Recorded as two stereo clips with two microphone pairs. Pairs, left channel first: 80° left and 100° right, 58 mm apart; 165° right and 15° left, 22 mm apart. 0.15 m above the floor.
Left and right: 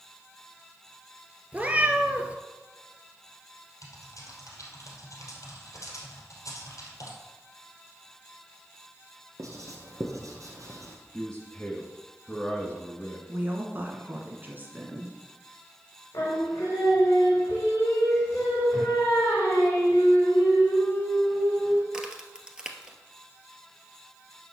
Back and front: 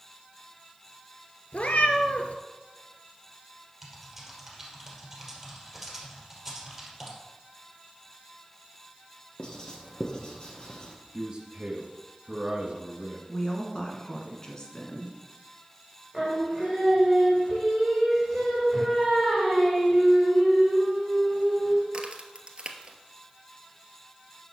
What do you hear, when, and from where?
1.5 s a cat meowing: 165° right, 0.9 m
3.8 s typing on a keyboard: 100° left, 3 m
9.4 s writing: 110° right, 1.9 m
11.1 s a man speaking: 10° left, 1.4 m
13.3 s a woman speaking: 125° right, 1.5 m
16.1 s singing: 115° left, 4 m
21.9 s a crack: 25° right, 1.0 m